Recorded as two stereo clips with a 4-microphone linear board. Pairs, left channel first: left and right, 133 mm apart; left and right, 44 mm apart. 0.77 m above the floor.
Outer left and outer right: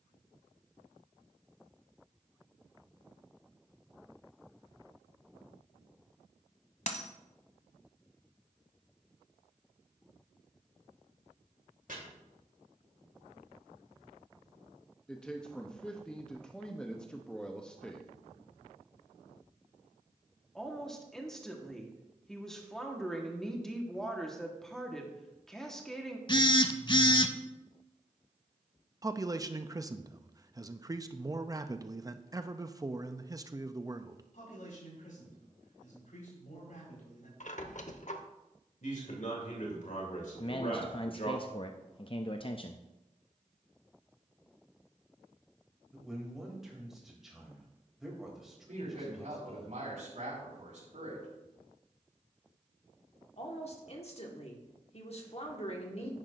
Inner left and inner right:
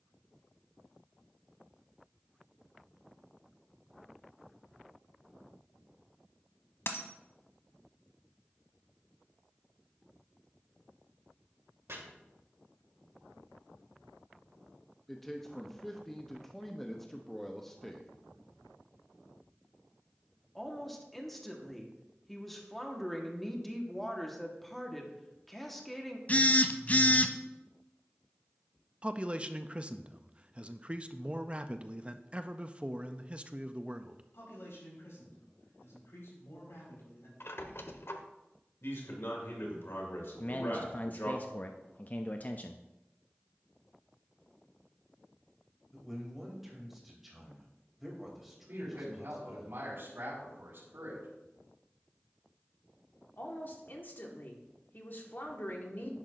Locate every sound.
6.9 s a dropped coin: 60° left (ahead or behind), 1.1 m
11.9 s chopping: 80° right, 2.5 m
15.1 s a man speaking: 5° left (ahead or behind), 0.9 m
20.6 s a woman speaking: 5° left (ahead or behind), 1.5 m
26.3 s a phone buzzing: 35° left (ahead or behind), 0.7 m
29.0 s a man speaking: 25° right (ahead or behind), 0.6 m
34.3 s a man speaking: 75° left (ahead or behind), 5 m
37.4 s a squeak: 65° left (ahead or behind), 0.9 m
38.8 s a man speaking: 65° left (ahead or behind), 2.5 m
40.4 s a man speaking: 40° left (ahead or behind), 0.5 m
45.9 s a man speaking: 5° right (ahead or behind), 3 m
48.7 s a man speaking: 65° right (ahead or behind), 4 m
53.4 s a woman speaking: 50° left (ahead or behind), 1.7 m